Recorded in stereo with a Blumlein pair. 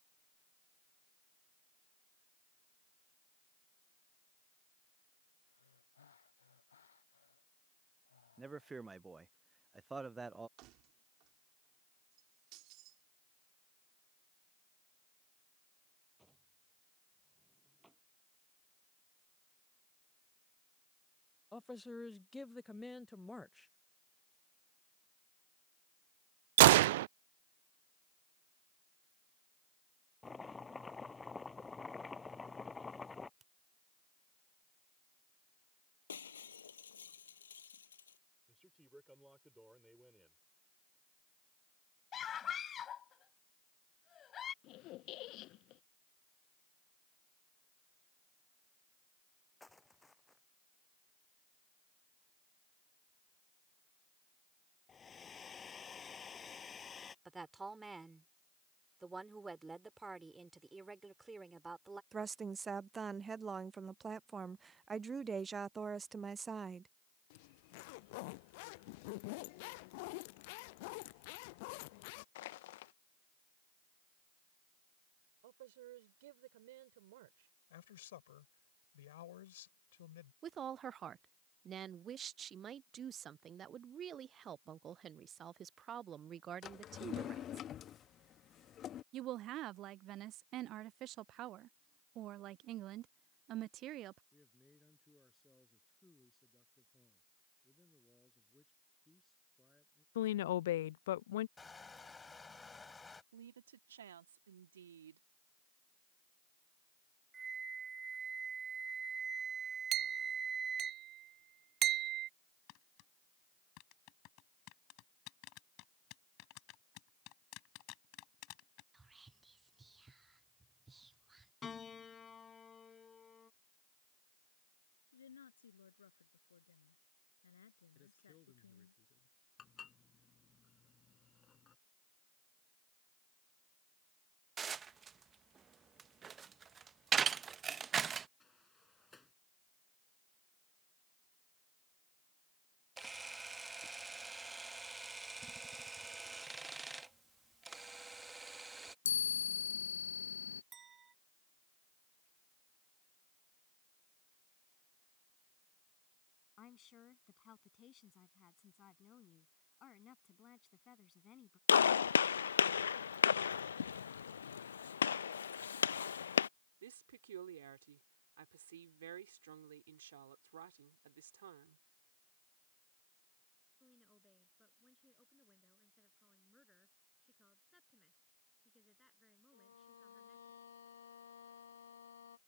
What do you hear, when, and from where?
5.5 s breathing: 70° left
8.4 s a man speaking: 10° right
10.6 s keys jangling: 40° right
16.2 s a drawer: 5° right
21.5 s a man speaking: 5° left
26.6 s a gunshot: 55° right
30.2 s chopping: 10° left
33.4 s a finger snap: 20° right
36.1 s breaking glass: 70° left
38.5 s a man speaking: 5° right
42.1 s a scream: 25° left
44.6 s a squeak: 40° left
49.6 s footsteps: 5° left
54.9 s a hair dryer: 20° left
57.2 s a woman speaking: 10° right
62.1 s a woman speaking: 15° right
67.3 s a zipper: 50° left
72.3 s crushing: 55° left
75.4 s a man speaking: 55° right
77.7 s a man speaking: 60° left
80.4 s a woman speaking: 25° right
86.6 s a drawer: 30° left
89.1 s a woman speaking: 35° right
94.3 s a man speaking: 5° left
100.2 s a woman speaking: 55° left
101.6 s crushing: 10° left
103.3 s a woman speaking: 65° right
107.3 s a flute: 20° right
109.9 s a clink: 35° right
112.7 s tapping: 40° left
118.9 s whispering: 10° right
121.6 s a piano: 20° left
125.1 s a woman speaking: 70° left
128.0 s a man speaking: 40° left
129.6 s dishes clattering: 25° left
134.6 s dishes clattering: 20° right
138.4 s a sliding door: 10° left
143.0 s a camera shutter: 10° right
149.1 s a chime: 70° left
150.7 s a clink: 20° right
156.6 s a woman speaking: 30° left
161.7 s a gunshot: 70° left
166.8 s a woman speaking: 60° right
173.8 s a woman speaking: 5° left
179.5 s a violin: 70° left